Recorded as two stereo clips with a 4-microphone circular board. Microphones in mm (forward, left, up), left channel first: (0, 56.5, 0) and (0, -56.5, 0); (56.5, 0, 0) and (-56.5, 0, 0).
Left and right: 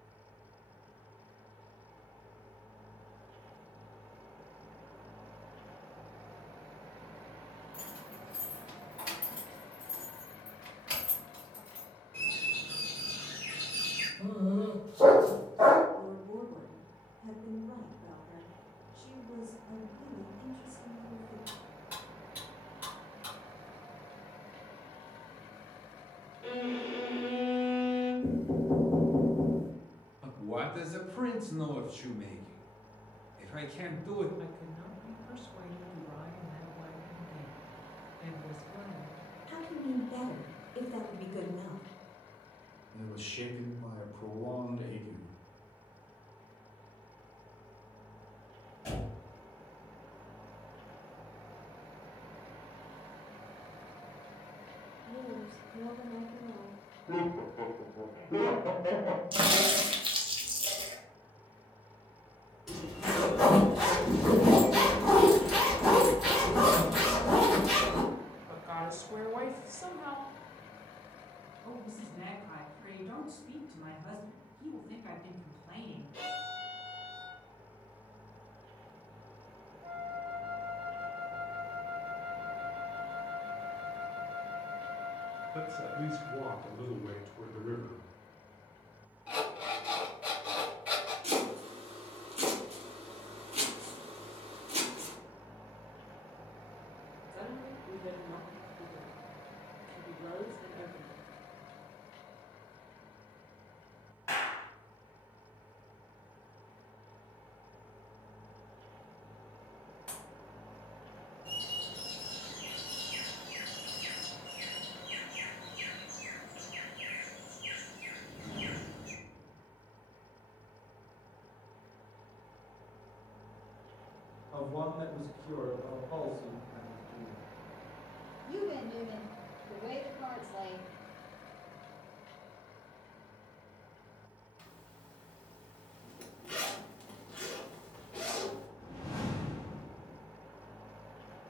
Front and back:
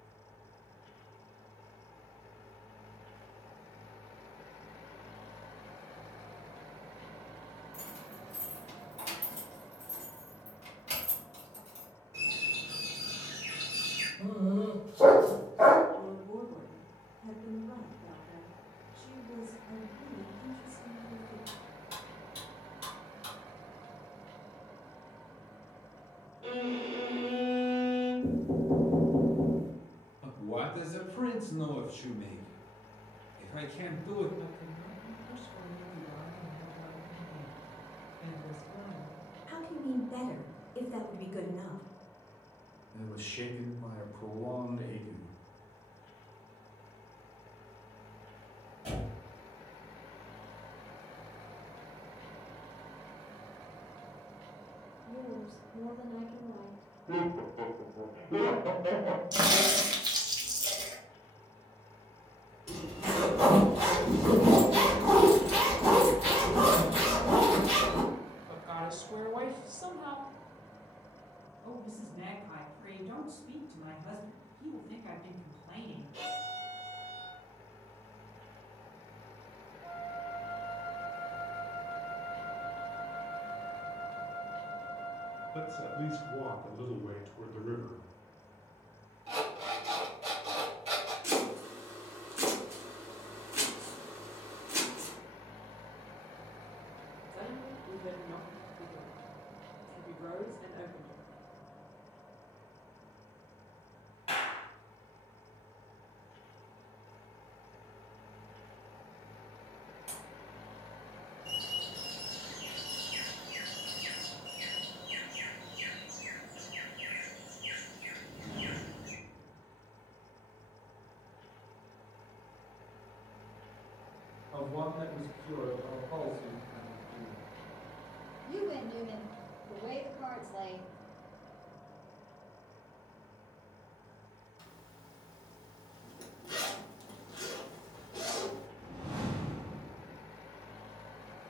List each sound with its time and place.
7.7 s keys jangling: 170° right, 1.5 m
12.1 s a bird: 145° left, 1.1 m
14.2 s a dog barking: 110° right, 1.3 m
15.9 s a woman speaking: 135° right, 1.1 m
21.5 s cutlery clinking: 165° right, 1.4 m
26.4 s a violin: 165° right, 1.9 m
28.2 s knocking: 160° left, 1.4 m
30.2 s a man speaking: 5° right, 0.7 m
34.4 s a woman speaking: 5° right, 0.6 m
39.5 s a woman speaking: 70° left, 0.7 m
42.9 s a man speaking: 70° left, 0.8 m
48.8 s a door slam: 170° left, 1.8 m
55.0 s a woman speaking: 165° right, 1.4 m
57.1 s laughter: 150° left, 1.2 m
59.3 s a crack: 130° right, 0.5 m
62.7 s a zipper: straight behind, 1.5 m
68.5 s a woman speaking: 150° right, 0.5 m
71.6 s a woman speaking: 170° right, 1.6 m
76.1 s a violin: 170° left, 1.4 m
79.8 s a flute: 130° right, 0.8 m
85.5 s a man speaking: 20° right, 0.7 m
89.3 s an alarm clock: 170° right, 1.4 m
91.2 s chopping: 115° right, 0.7 m
97.3 s a woman speaking: 135° right, 1.3 m
104.3 s a clap: 25° left, 0.7 m
110.1 s a pop: 170° left, 0.6 m
111.5 s a bird: 30° left, 1.0 m
118.2 s a whoosh: 145° left, 1.2 m
124.5 s a man speaking: 145° left, 1.2 m
128.5 s a woman speaking: 130° right, 1.4 m
134.6 s a zipper: 15° left, 0.6 m
138.8 s a whoosh: 140° left, 0.7 m